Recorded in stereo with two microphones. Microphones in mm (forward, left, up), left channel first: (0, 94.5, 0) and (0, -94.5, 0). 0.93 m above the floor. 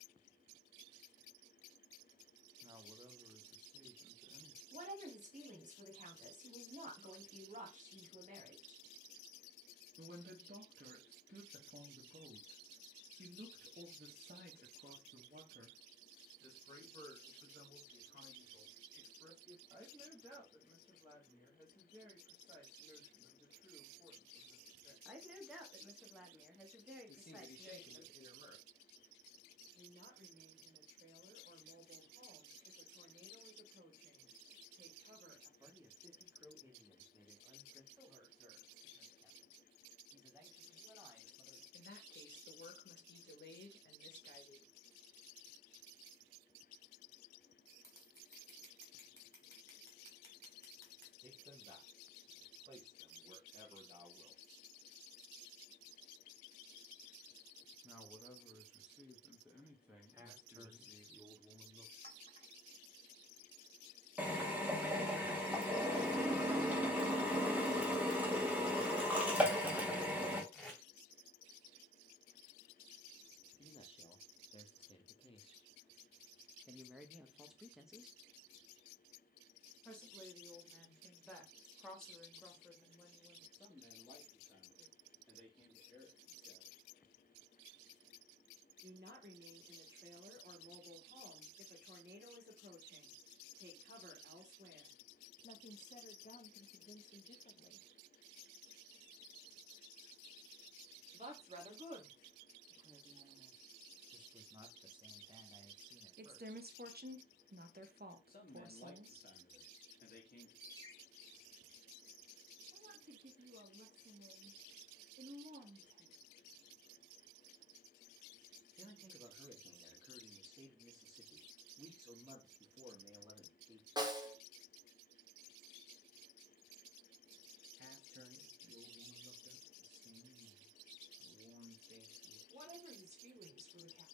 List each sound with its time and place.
2.6 s a man speaking: 25° right (ahead or behind), 0.7 m
4.7 s a woman speaking: 40° right (ahead or behind), 1.3 m
10.0 s a man speaking: 60° right (ahead or behind), 1.0 m
16.4 s a man speaking: 65° right (ahead or behind), 1.8 m
19.7 s a woman speaking: 20° right (ahead or behind), 1.3 m
25.1 s a woman speaking: 5° right (ahead or behind), 1.0 m
27.1 s a man speaking: 50° left (ahead or behind), 0.8 m
29.7 s a woman speaking: 60° right (ahead or behind), 1.8 m
35.6 s a man speaking: 15° right (ahead or behind), 1.0 m
37.9 s a man speaking: 10° right (ahead or behind), 1.8 m
41.7 s a woman speaking: 70° left (ahead or behind), 1.1 m
47.8 s scissors: 15° left (ahead or behind), 1.3 m
51.2 s a man speaking: 25° right (ahead or behind), 1.1 m
57.8 s a man speaking: 5° right (ahead or behind), 0.9 m
60.1 s a man speaking: 15° right (ahead or behind), 1.2 m
62.0 s a clink: 30° left (ahead or behind), 1.0 m
64.2 s a drill: 10° right (ahead or behind), 0.9 m
70.5 s tape being pulled: centre (ahead or behind), 1.6 m
73.6 s a man speaking: 30° left (ahead or behind), 0.7 m
76.7 s a man speaking: centre (ahead or behind), 0.7 m
79.8 s a woman speaking: 5° left (ahead or behind), 1.2 m
83.5 s a man speaking: centre (ahead or behind), 1.1 m
88.8 s a woman speaking: 65° right (ahead or behind), 1.5 m
95.4 s a woman speaking: 40° left (ahead or behind), 0.6 m
101.1 s a woman speaking: 35° right (ahead or behind), 1.1 m
104.1 s a man speaking: 25° right (ahead or behind), 0.7 m
106.2 s a woman speaking: 55° right (ahead or behind), 0.6 m
108.3 s a man speaking: 50° left (ahead or behind), 1.1 m
110.6 s a ringtone: 20° left (ahead or behind), 0.6 m
112.7 s a woman speaking: 70° right (ahead or behind), 0.8 m
118.8 s a man speaking: 20° right (ahead or behind), 1.3 m
124.0 s a snare drum: 20° right (ahead or behind), 0.6 m
127.8 s a man speaking: 70° right (ahead or behind), 0.9 m
132.5 s a woman speaking: 35° right (ahead or behind), 1.2 m